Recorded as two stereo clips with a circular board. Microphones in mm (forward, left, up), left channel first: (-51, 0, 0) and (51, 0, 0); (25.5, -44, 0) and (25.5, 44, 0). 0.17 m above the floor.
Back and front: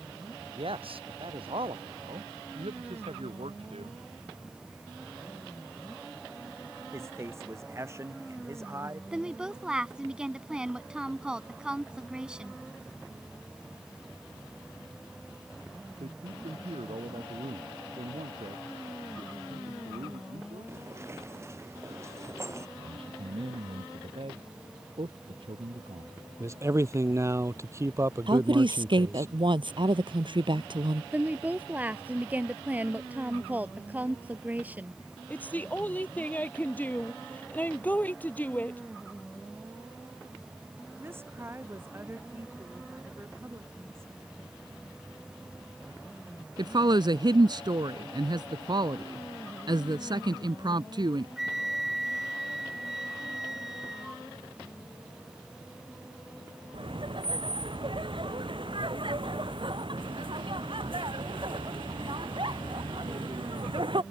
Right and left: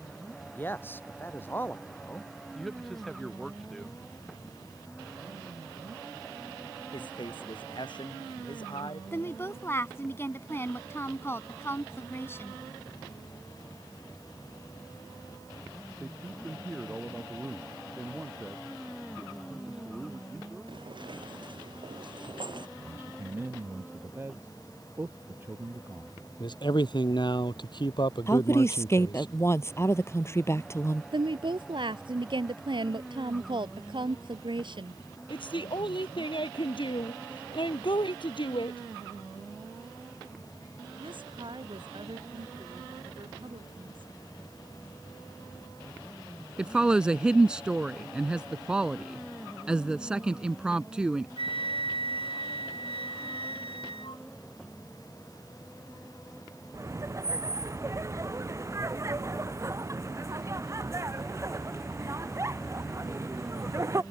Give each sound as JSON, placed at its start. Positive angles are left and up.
{"t": 0.6, "sound": "a man speaking", "azimuth_deg": -25}
{"t": 2.5, "sound": "a man speaking", "azimuth_deg": 0}
{"t": 6.9, "sound": "a man speaking", "azimuth_deg": -60}
{"t": 9.1, "sound": "a woman speaking", "azimuth_deg": -70}
{"t": 16.0, "sound": "a man speaking", "azimuth_deg": 10}
{"t": 20.7, "sound": "footsteps", "azimuth_deg": 65}
{"t": 22.8, "sound": "a man speaking", "azimuth_deg": 25}
{"t": 26.4, "sound": "a man speaking", "azimuth_deg": -60}
{"t": 28.3, "sound": "a woman speaking", "azimuth_deg": -30}
{"t": 31.1, "sound": "a woman speaking", "azimuth_deg": 75}
{"t": 35.3, "sound": "a woman speaking", "azimuth_deg": -105}
{"t": 41.0, "sound": "a woman speaking", "azimuth_deg": 65}
{"t": 46.6, "sound": "a woman speaking", "azimuth_deg": 15}
{"t": 51.4, "sound": "a flute", "azimuth_deg": -85}
{"t": 56.7, "sound": "laughter", "azimuth_deg": 35}